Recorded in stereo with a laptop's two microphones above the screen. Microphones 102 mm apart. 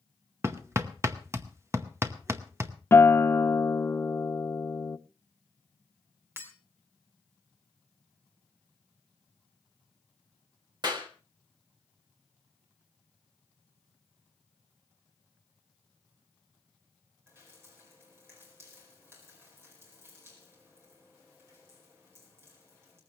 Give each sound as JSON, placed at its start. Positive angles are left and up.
{"t": 0.4, "sound": "hammering", "side_deg": -25, "distance_m": 0.7}
{"t": 2.9, "sound": "a guitar", "side_deg": 25, "distance_m": 0.5}
{"t": 6.4, "sound": "breaking glass", "side_deg": -25, "distance_m": 1.7}
{"t": 10.8, "sound": "a clap", "side_deg": -40, "distance_m": 1.5}
{"t": 17.3, "sound": "dripping", "side_deg": -25, "distance_m": 4.5}